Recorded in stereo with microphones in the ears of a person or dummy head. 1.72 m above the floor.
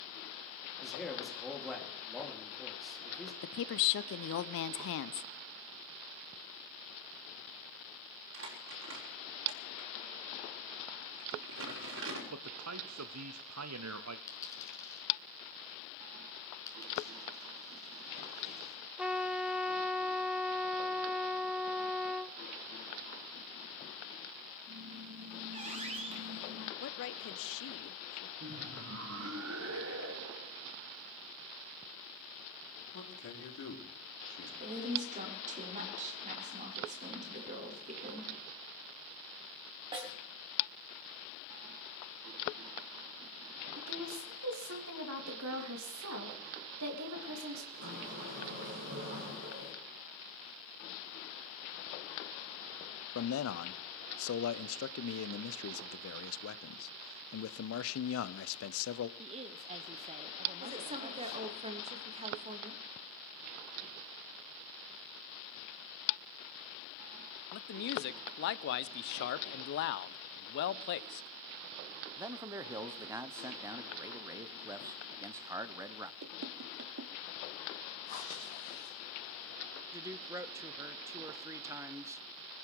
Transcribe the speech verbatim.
His hair was coal black, long and coarse. The paper shook in the old man's hands. But the types of these pioneer... like. What right had she? What can you do? The lady's drunk too much, Maximoff explained to the girl thickly. But there was still something about the girl herself that gave a person... From then on, Sola instructed me in the mysteries of the various weapons, and with the Martian young, I spent several... He is, as you say, of a... Was it some of their old furniture from California? Let the music likewise be sharp and loud, and well placed. Then from their hills, the gods sent down a great array of clefs against hard red rock. The Duke wrote to her two or three times,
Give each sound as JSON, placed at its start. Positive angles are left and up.
{"t": 0.8, "sound": "a man speaking", "side_deg": 0, "distance_m": 3.0}
{"t": 3.4, "sound": "a woman speaking", "side_deg": 55, "distance_m": 0.7}
{"t": 8.3, "sound": "crumpling", "side_deg": -70, "distance_m": 5.5}
{"t": 12.3, "sound": "a man speaking", "side_deg": -85, "distance_m": 0.7}
{"t": 14.3, "sound": "a dropped coin", "side_deg": 15, "distance_m": 5.5}
{"t": 19.0, "sound": "a trumpet", "side_deg": -5, "distance_m": 1.0}
{"t": 24.7, "sound": "a squeak", "side_deg": -30, "distance_m": 1.5}
{"t": 26.8, "sound": "a woman speaking", "side_deg": 70, "distance_m": 0.7}
{"t": 28.4, "sound": "laughter", "side_deg": -75, "distance_m": 2.5}
{"t": 32.9, "sound": "a man speaking", "side_deg": 80, "distance_m": 4.0}
{"t": 34.6, "sound": "a woman speaking", "side_deg": -40, "distance_m": 5.5}
{"t": 39.9, "sound": "a snare drum", "side_deg": -20, "distance_m": 2.5}
{"t": 43.8, "sound": "a woman speaking", "side_deg": -80, "distance_m": 3.0}
{"t": 47.7, "sound": "a sliding door", "side_deg": -45, "distance_m": 4.0}
{"t": 53.1, "sound": "a man speaking", "side_deg": 75, "distance_m": 0.8}
{"t": 59.2, "sound": "a woman speaking", "side_deg": -30, "distance_m": 0.7}
{"t": 60.6, "sound": "a woman speaking", "side_deg": -30, "distance_m": 1.5}
{"t": 67.5, "sound": "a man speaking", "side_deg": 55, "distance_m": 0.7}
{"t": 72.2, "sound": "a man speaking", "side_deg": -10, "distance_m": 0.6}
{"t": 76.2, "sound": "knocking", "side_deg": -55, "distance_m": 0.6}
{"t": 78.1, "sound": "breathing", "side_deg": 40, "distance_m": 3.0}
{"t": 79.9, "sound": "a man speaking", "side_deg": -15, "distance_m": 0.8}